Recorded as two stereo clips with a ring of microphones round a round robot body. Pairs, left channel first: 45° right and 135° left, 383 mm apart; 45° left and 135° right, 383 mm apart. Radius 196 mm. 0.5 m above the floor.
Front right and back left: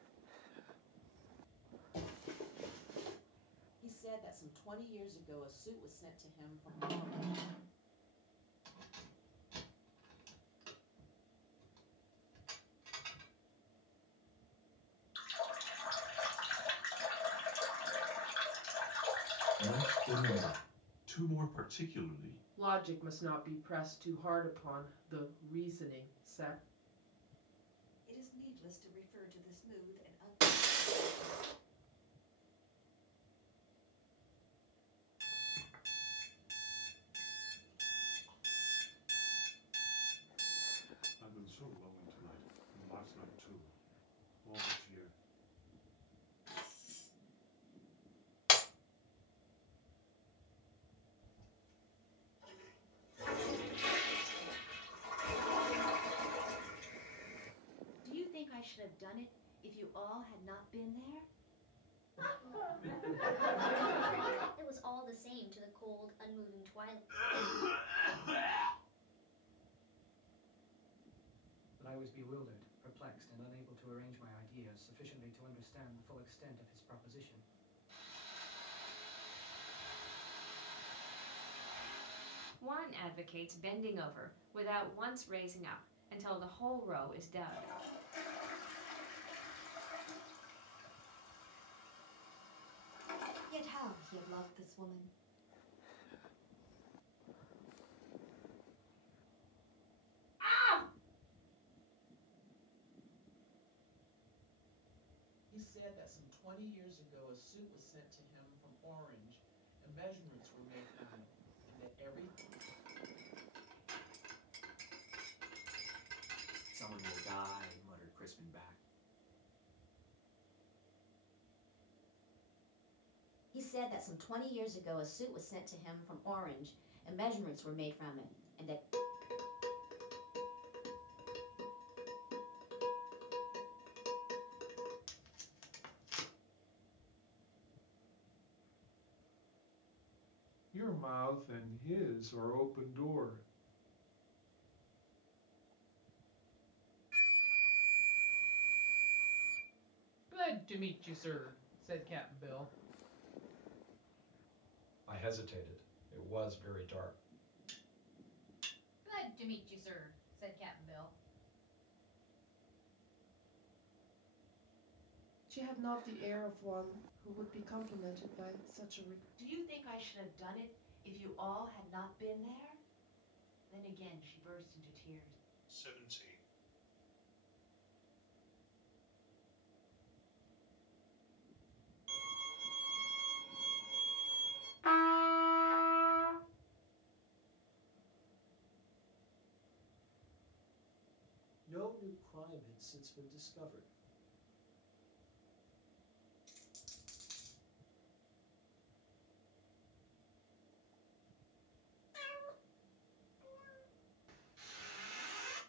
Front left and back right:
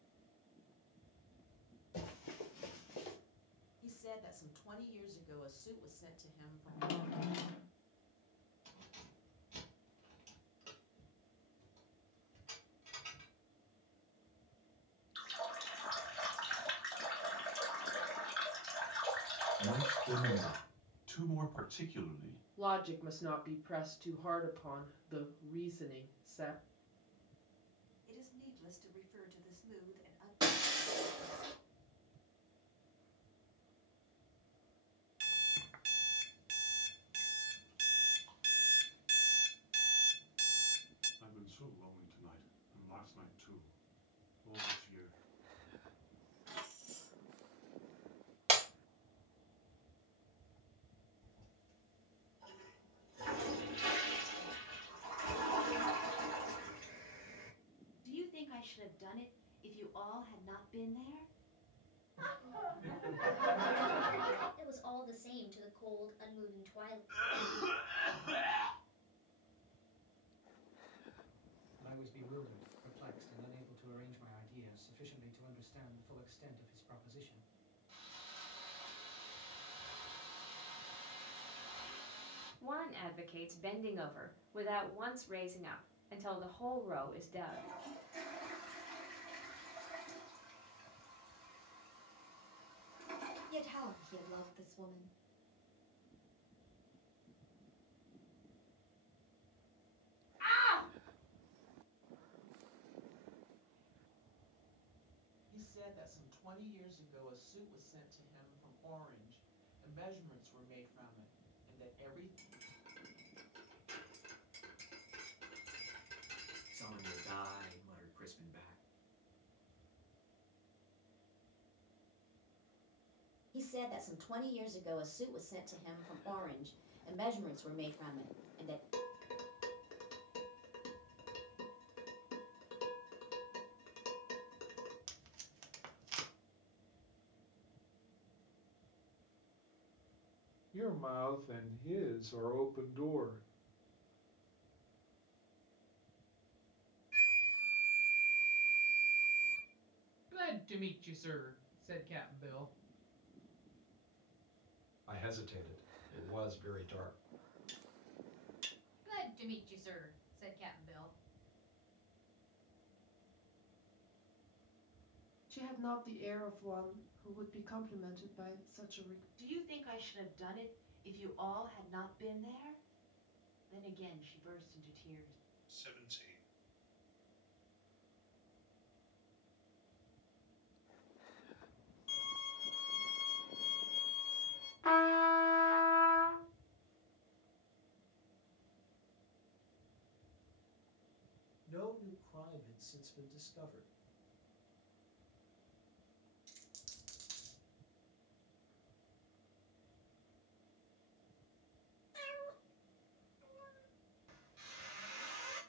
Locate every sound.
1.9 s running footsteps: 10° right, 1.1 m; by 3.2 s 95° left, 1.0 m
3.8 s a woman speaking: 25° left, 0.8 m
6.7 s a drawer: 55° left, 0.5 m
8.7 s keys jangling: 155° left, 1.1 m
15.2 s a running tap: 45° right, 1.1 m
19.6 s a man speaking: 40° right, 1.5 m
22.6 s a woman speaking: 135° left, 0.8 m
28.1 s a woman speaking: 105° right, 1.3 m
30.4 s breaking glass: 145° left, 0.6 m
35.2 s an alarm clock: 145° right, 0.5 m
41.2 s a man speaking: 5° left, 1.7 m
44.5 s a camera shutter: 160° left, 1.5 m
46.5 s keys jangling: 95° right, 0.7 m
48.5 s breaking glass: 70° right, 0.6 m
51.2 s a toilet flushing: 80° right, 1.7 m
58.0 s a woman speaking: 5° right, 0.8 m
62.2 s laughter: 115° right, 1.2 m
64.6 s a woman speaking: 35° left, 1.3 m
67.1 s a cough: 45° right, 1.5 m
71.8 s a man speaking: 145° right, 1.5 m
77.9 s sawing: straight behind, 0.9 m
82.6 s a woman speaking: 145° left, 0.8 m
87.5 s a toilet flushing: 60° right, 0.7 m
93.5 s a woman speaking: 160° left, 1.1 m
100.4 s a shout: 20° left, 1.0 m
105.5 s a woman speaking: 170° right, 1.6 m
112.4 s cutlery clinking: 150° left, 0.8 m
116.7 s a man speaking: 155° right, 1.0 m
123.5 s a woman speaking: 55° right, 1.2 m
128.9 s dishes clattering: straight ahead, 0.7 m
135.1 s tape being pulled: 100° right, 0.6 m
140.7 s a man speaking: 30° right, 0.9 m
147.1 s a flute: 155° left, 0.9 m
150.3 s a woman speaking: 140° right, 0.9 m
155.1 s a man speaking: 175° right, 1.8 m
157.7 s cutlery clinking: 175° right, 1.0 m
159.1 s a woman speaking: 145° right, 1.3 m
165.5 s a woman speaking: 125° left, 0.9 m
169.4 s a woman speaking: 155° right, 1.6 m
175.7 s a man speaking: 80° right, 1.6 m
182.1 s a violin: 100° left, 0.6 m
184.8 s a trumpet: 25° right, 0.9 m
191.7 s a man speaking: 45° left, 1.2 m
196.5 s a dropped coin: 135° right, 0.6 m
202.1 s a cat meowing: 35° right, 0.9 m
204.3 s a squeak: straight behind, 1.3 m